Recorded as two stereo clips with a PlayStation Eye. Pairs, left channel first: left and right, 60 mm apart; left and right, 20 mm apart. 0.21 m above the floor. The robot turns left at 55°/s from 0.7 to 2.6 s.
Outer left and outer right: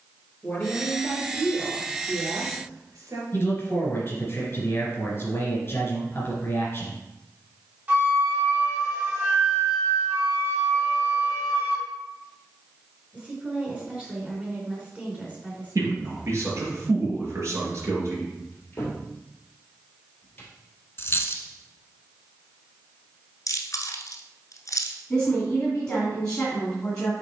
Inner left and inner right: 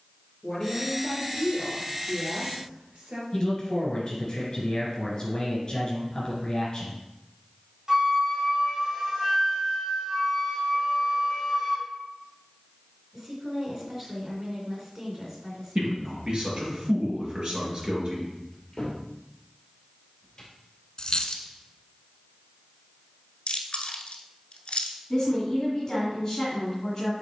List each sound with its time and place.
0.4 s a woman speaking: 35° left, 3.5 m; by 3.2 s 70° right, 3.5 m
3.3 s a man speaking: 35° left (ahead or behind), 2.5 m
7.9 s a flute: 25° right (ahead or behind), 2.5 m
13.1 s a woman speaking: 20° right (ahead or behind), 3 m
15.8 s a man speaking: 50° right (ahead or behind), 3.5 m
18.5 s a cupboard door: 30° left (ahead or behind), 3 m
21.0 s a dropped coin: 40° left (ahead or behind), 1.0 m
23.5 s chewing: 60° left (ahead or behind), 1.1 m
25.1 s a woman speaking: 15° left (ahead or behind), 2 m